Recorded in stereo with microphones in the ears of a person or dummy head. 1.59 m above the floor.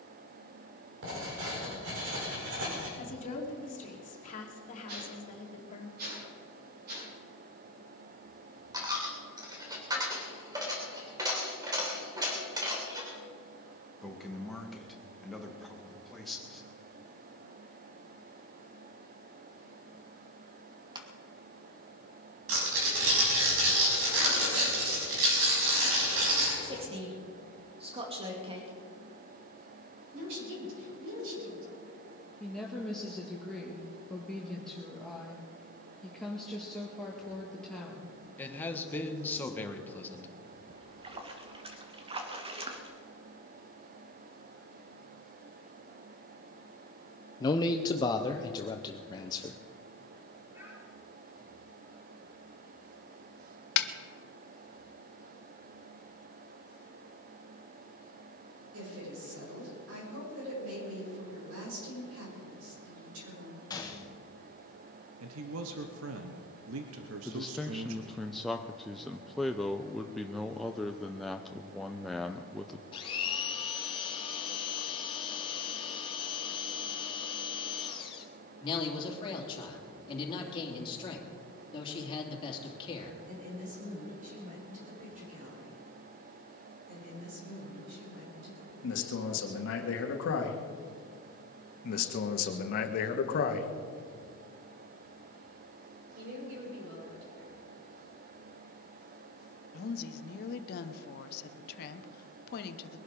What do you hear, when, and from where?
1.0 s writing: 70° right (ahead or behind), 5.5 m
3.0 s a woman speaking: 45° left (ahead or behind), 2.5 m
4.9 s a whoosh: 60° right (ahead or behind), 7 m
8.7 s a dropped coin: 20° right (ahead or behind), 3 m
14.0 s a man speaking: 5° left (ahead or behind), 1.8 m
20.9 s crushing: 25° right (ahead or behind), 1.6 m
22.5 s tearing paper: 80° right, 5.5 m
26.6 s a woman speaking: 25° right (ahead or behind), 2.5 m
30.1 s a woman speaking: 75° right (ahead or behind), 8 m
32.4 s a woman speaking: 5° left (ahead or behind), 1.8 m
38.4 s a man speaking: 10° left (ahead or behind), 1.5 m
40.7 s a splash: 30° right (ahead or behind), 1.3 m
47.4 s a man speaking: 20° left (ahead or behind), 0.7 m
50.5 s a child speaking: 15° right (ahead or behind), 6 m
53.8 s a snare drum: 65° left (ahead or behind), 1.0 m
58.7 s a woman speaking: 80° right, 6.5 m
63.7 s a gunshot: 25° left (ahead or behind), 1.4 m
65.2 s a man speaking: 80° right, 0.9 m
67.2 s a man speaking: centre (ahead or behind), 0.6 m
72.9 s a blender: 30° left (ahead or behind), 1.6 m
78.6 s a man speaking: 25° left (ahead or behind), 2.5 m
83.3 s a woman speaking: 40° right (ahead or behind), 4.5 m
86.9 s a woman speaking: 65° right (ahead or behind), 7 m
88.8 s a man speaking: 80° left, 1.7 m
91.8 s a man speaking: 55° left (ahead or behind), 1.3 m
96.2 s a woman speaking: 70° right (ahead or behind), 7 m
99.7 s a woman speaking: 55° left (ahead or behind), 1.0 m